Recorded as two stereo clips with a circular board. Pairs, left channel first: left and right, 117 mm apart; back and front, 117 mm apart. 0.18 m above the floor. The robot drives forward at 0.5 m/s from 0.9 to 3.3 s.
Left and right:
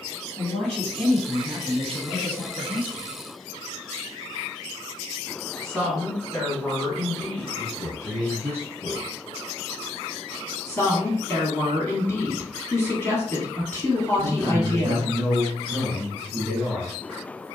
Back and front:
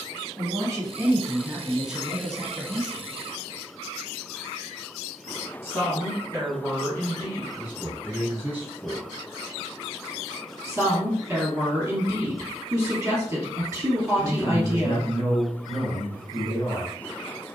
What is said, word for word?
And why should anything happen that should make us apprehensive? Some there were indeed. Some there were indeed who suggested a too haughty idea. No, no, who they are.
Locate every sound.
0.4 s a man speaking: 25° left, 1.3 m; by 3.1 s 150° left, 1.2 m
5.6 s a woman speaking: 165° left, 1.3 m
7.5 s a man speaking: 40° left, 1.0 m
10.7 s a woman speaking: 40° left, 1.7 m
14.2 s a man speaking: straight behind, 1.1 m